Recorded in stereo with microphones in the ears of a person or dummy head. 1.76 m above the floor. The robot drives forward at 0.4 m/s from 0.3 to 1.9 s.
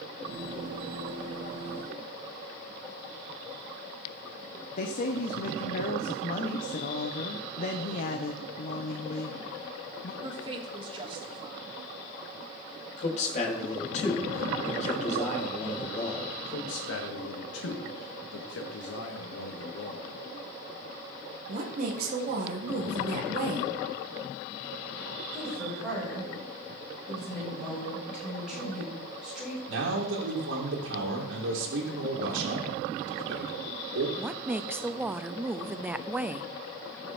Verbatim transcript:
They say he's winning barrels of money, said Oliver. Then he added, longingly, her faith was justified. Cope spat a little too, but kept his eye on one of the wall. Cope spat a little too, but kept his eye on one of the wall. What makes the water move in that way? Good for Carter. Listening Oliver returned tribute straight. Now that we've won the power and are sweeping old Russia, what makes the water move in that way?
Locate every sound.
4.8 s a woman speaking: 45° left (ahead or behind), 1.1 m
10.2 s a woman speaking: 30° right (ahead or behind), 3 m
13.0 s a man speaking: 40° left (ahead or behind), 3.5 m
16.5 s a man speaking: 75° left (ahead or behind), 2.5 m
21.5 s a woman speaking: 50° right (ahead or behind), 2 m
25.3 s a woman speaking: 5° right (ahead or behind), 7 m
29.7 s a man speaking: 75° right (ahead or behind), 2.5 m
34.2 s a woman speaking: 10° right (ahead or behind), 0.5 m